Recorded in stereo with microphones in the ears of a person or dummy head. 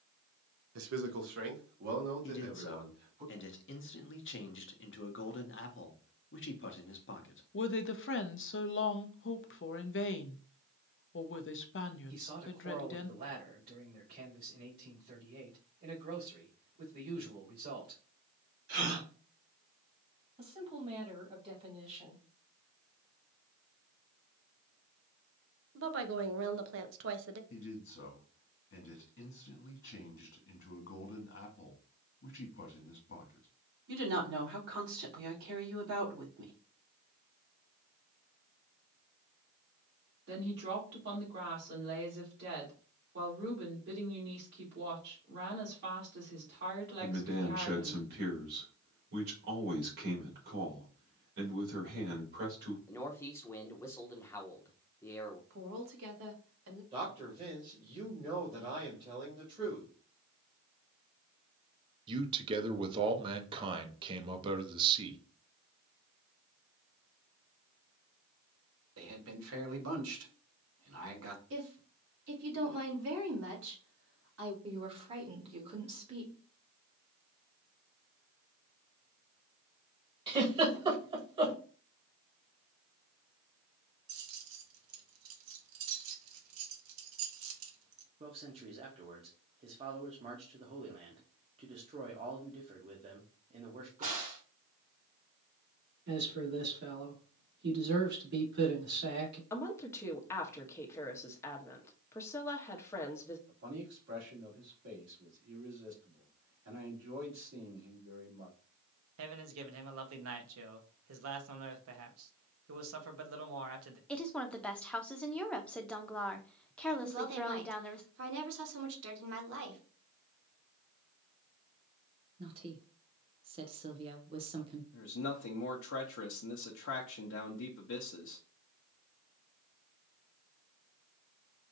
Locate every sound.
0.8 s a man speaking: 85° right, 0.8 m; by 3.2 s 50° right (ahead or behind), 2.5 m
2.2 s a man speaking: 55° left (ahead or behind), 0.8 m
7.5 s a woman speaking: 60° left (ahead or behind), 0.6 m
12.1 s a man speaking: 55° right (ahead or behind), 2.5 m
18.7 s a gasp: 90° right, 3 m
20.4 s a woman speaking: 35° right (ahead or behind), 1.8 m
25.8 s a woman speaking: 65° right (ahead or behind), 0.8 m
27.5 s a man speaking: 60° left (ahead or behind), 1.5 m
33.9 s a woman speaking: 65° right (ahead or behind), 3 m
40.3 s a woman speaking: 65° right (ahead or behind), 3 m
47.0 s a man speaking: 60° right (ahead or behind), 2.5 m
52.9 s a man speaking: 10° left (ahead or behind), 0.8 m
55.5 s a woman speaking: 80° right, 1.8 m
56.9 s a man speaking: 25° right (ahead or behind), 1.3 m
62.1 s a man speaking: 25° right (ahead or behind), 0.8 m
69.0 s a man speaking: 80° right, 1.7 m
71.5 s a woman speaking: 70° right (ahead or behind), 2.0 m
74.6 s a woman speaking: 35° right (ahead or behind), 1.3 m
80.3 s a giggle: 30° right (ahead or behind), 1.4 m
84.1 s keys jangling: 90° right, 1.0 m
88.2 s a man speaking: 35° right (ahead or behind), 0.9 m
94.0 s a crack: 45° right (ahead or behind), 1.7 m
96.1 s a man speaking: 65° right (ahead or behind), 2.5 m
99.5 s a woman speaking: 15° left (ahead or behind), 0.9 m
103.5 s a man speaking: 70° right (ahead or behind), 2.5 m
109.2 s a man speaking: 85° right, 1.0 m
114.1 s a woman speaking: 5° left (ahead or behind), 0.7 m
117.0 s a woman speaking: 65° right (ahead or behind), 1.3 m
122.4 s a woman speaking: 20° right (ahead or behind), 0.6 m
124.9 s a man speaking: 75° left (ahead or behind), 0.7 m